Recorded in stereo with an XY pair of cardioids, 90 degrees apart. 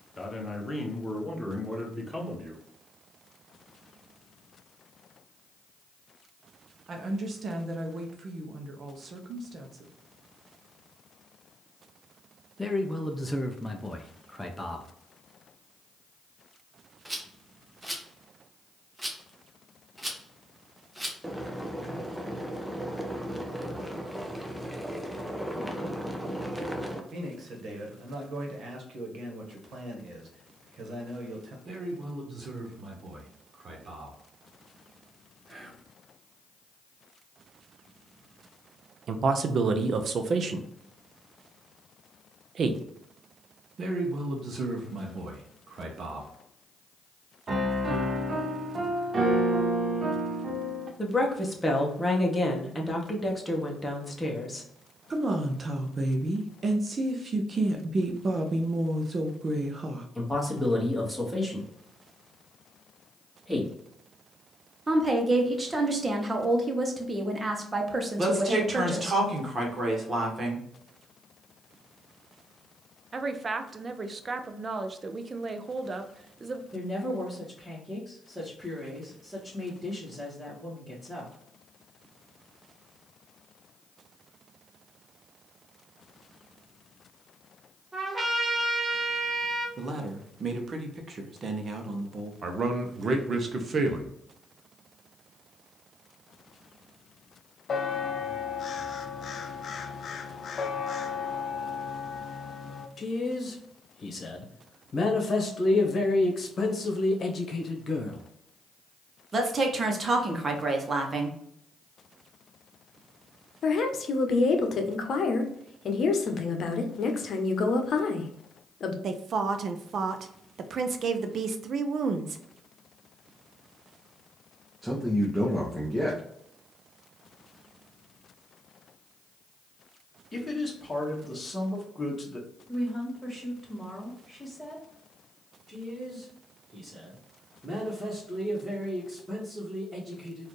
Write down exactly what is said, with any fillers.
Dot and Irene were wondering what had become of you. I understand that I wait for you under all circumstances. Very well observed, my boy, cried Bob. Phoenix, said David, I'm not going to ask you again what your plan is, because I know you'll tell... Very well observed, my boy, cried Bob. Impossibility of salvation. eight. Very well observed, my boy, cried Bob. The breakfast bell rang again, and Doctor Dexter went downstairs. Come on, tall baby, and see if you can't beat Bobby Moore's old gray hawk. Impossibility of salvation. eight. Pompey gave each to understand how old he was to be when asked by persons Let's who wished to purchase. Let's take turns talking, cried Grace, laughing. Every fact and every scrap of knowledge that we can lay hold of is a... There never were such pancakes, such purees, such made dishes as that woman gets up. The latter made a pretty picture standing out on the bowl. I run great risk of failing. She is, he said, manifestly a very expensively educated girl. Let's take turns talking, cried Grace, laughing. Perhaps you will be able to inquire and hear something about it next time you go up high. They fought and fought. The prince gave the beast three wounds. Something you don't often get. If it is part of the sum of goods that... We hunt or shoot tomorrow, she said. She is, he said, manifestly a very expensively educated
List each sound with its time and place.
0.2 s a man speaking: 35° left, 1.1 m; by 2.6 s 20° right, 2.0 m
6.9 s a woman speaking: 55° right, 0.8 m
12.6 s a man speaking: 5° left, 0.6 m
17.1 s a rattle: 10° right, 1.1 m
21.2 s boiling: 10° right, 0.7 m
27.1 s a man speaking: 65° right, 1.3 m
31.6 s a man speaking: 55° right, 1.2 m
35.5 s whispering: 35° right, 1.2 m
39.1 s a man speaking: 60° right, 0.6 m
43.8 s a man speaking: 55° right, 0.8 m
47.5 s a piano: 45° right, 0.8 m
51.0 s a woman speaking: 10° left, 1.2 m
55.1 s a woman speaking: 45° right, 0.7 m
60.1 s a man speaking: 5° right, 1.7 m
64.9 s a woman speaking: 30° right, 1.1 m
68.2 s a woman speaking: 45° right, 1.3 m
73.1 s a woman speaking: 40° right, 0.6 m
76.7 s a woman speaking: 10° right, 1.6 m
87.9 s a trumpet: 30° right, 1.4 m
89.8 s a man speaking: 50° right, 0.9 m
92.4 s a man speaking: 50° right, 0.8 m
97.7 s a bell: 55° left, 0.5 m
103.0 s a man speaking: 50° left, 1.3 m
109.3 s a woman speaking: 40° right, 1.0 m
113.6 s a woman speaking: 60° left, 0.9 m
119.0 s a woman speaking: 60° right, 0.6 m
124.8 s a man speaking: 10° right, 1.0 m
130.3 s a man speaking: 20° left, 1.5 m
132.7 s a woman speaking: 15° right, 2 m
135.7 s a man speaking: 15° right, 1.6 m